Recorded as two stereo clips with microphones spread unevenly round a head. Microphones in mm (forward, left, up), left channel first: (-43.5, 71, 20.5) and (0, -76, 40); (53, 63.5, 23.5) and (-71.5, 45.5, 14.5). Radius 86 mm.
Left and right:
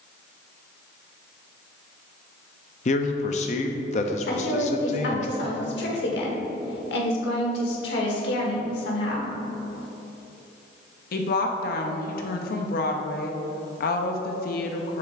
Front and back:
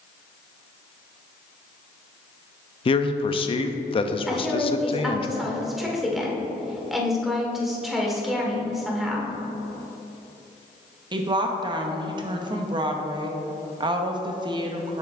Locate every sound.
2.9 s a man speaking: 55° left, 0.5 m
4.3 s a woman speaking: 100° left, 1.6 m
11.1 s a woman speaking: 135° left, 0.7 m